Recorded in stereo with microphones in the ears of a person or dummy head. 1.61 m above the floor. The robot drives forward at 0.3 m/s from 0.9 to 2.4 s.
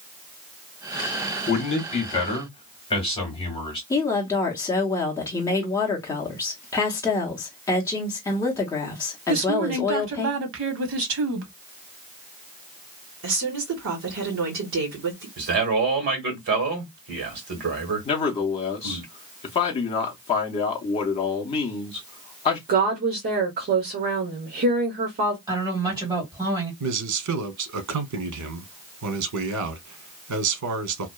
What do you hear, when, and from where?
1.5 s a man speaking: 35° left (ahead or behind), 1.3 m; by 3.8 s 30° left (ahead or behind), 1.5 m
3.9 s a woman speaking: 15° left (ahead or behind), 0.9 m
9.3 s a woman speaking: 60° right (ahead or behind), 0.9 m
13.2 s a woman speaking: 65° right (ahead or behind), 1.6 m
15.4 s a man speaking: 50° right (ahead or behind), 1.6 m
18.1 s a man speaking: 30° left (ahead or behind), 0.6 m
22.7 s a woman speaking: 40° right (ahead or behind), 0.7 m
25.5 s a woman speaking: 20° right (ahead or behind), 1.9 m
26.8 s a man speaking: 80° right, 0.8 m